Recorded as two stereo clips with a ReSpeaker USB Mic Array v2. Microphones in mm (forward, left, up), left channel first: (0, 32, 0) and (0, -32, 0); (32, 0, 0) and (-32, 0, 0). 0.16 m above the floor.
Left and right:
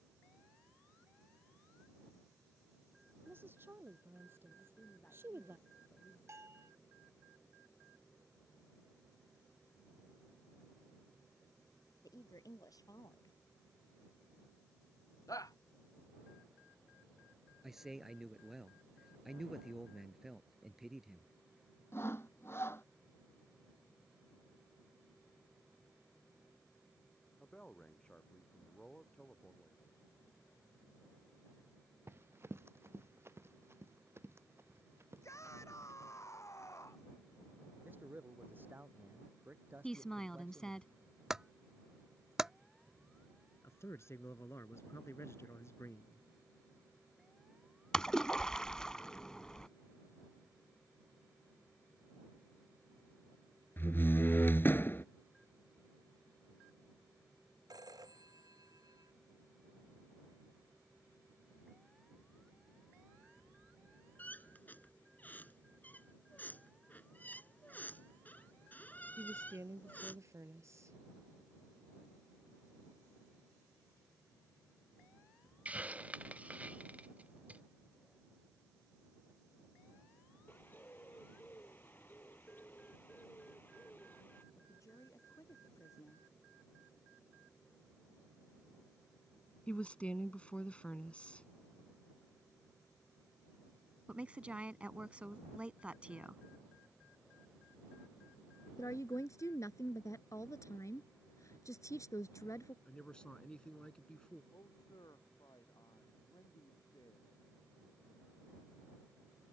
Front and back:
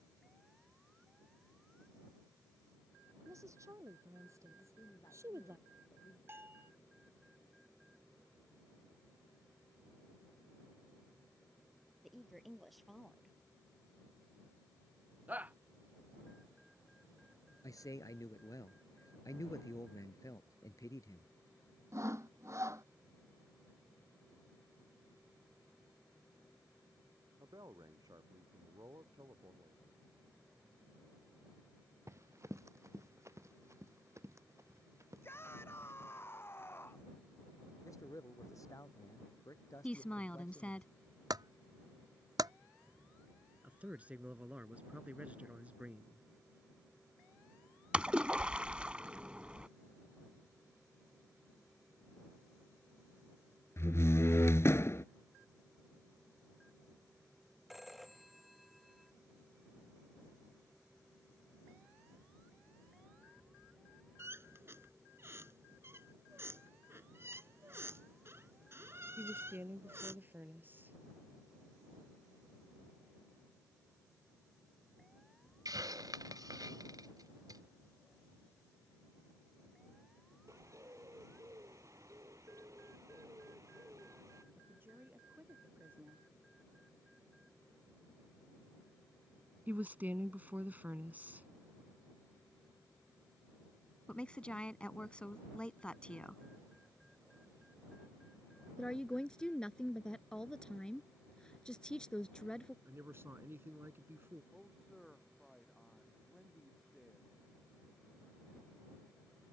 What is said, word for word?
Missus Charlie, for instance, she would like... The eager English followed. Ah! I say I knew it well. I knew what the old man felt, and pitied him. A bell rang sharply from the row of telephone windows. Get off! Mister Riddle was a stout man, brick-dusty. He smiled and said, "A third signal of alarm was promptly registered on his brain." He was standing before the furnace. The jury acquitted the prisoner. He was standing before the furnace. What makes the giant at work so late, thought Tio. But are you going to do nothing but that all the time? Just teach those dreadful... I never saw anything like it before. Oh, sir, cried I, when we said...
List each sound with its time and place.
3.3 s a woman speaking: 145° right; by 5.6 s 140° right
4.6 s a woman speaking: 30° left
6.3 s a bell: 130° right
12.0 s a woman speaking: 90° left
15.3 s a shout: 115° left
17.6 s a man speaking: 5° right
21.9 s sawing: 140° left
27.4 s a man speaking: 165° left
32.1 s running footsteps: 140° right
35.2 s a shout: 50° left
37.8 s a man speaking: 30° right
39.8 s a woman speaking: 25° left
41.3 s a clunk: 170° right
43.6 s a man speaking: 115° left
47.9 s a splash: 145° left
53.8 s a door slam: 40° left
57.7 s a phone ringing: 90° right
64.2 s a squeak: 145° left
69.2 s a woman speaking: 125° right
75.7 s a hiss: 160° right
80.5 s a bird: 145° left
84.5 s a woman speaking: 125° left
89.7 s a woman speaking: 145° left
94.1 s a woman speaking: 50° right
98.8 s a woman speaking: 75° left
102.8 s a man speaking: 160° left
104.5 s a man speaking: 85° left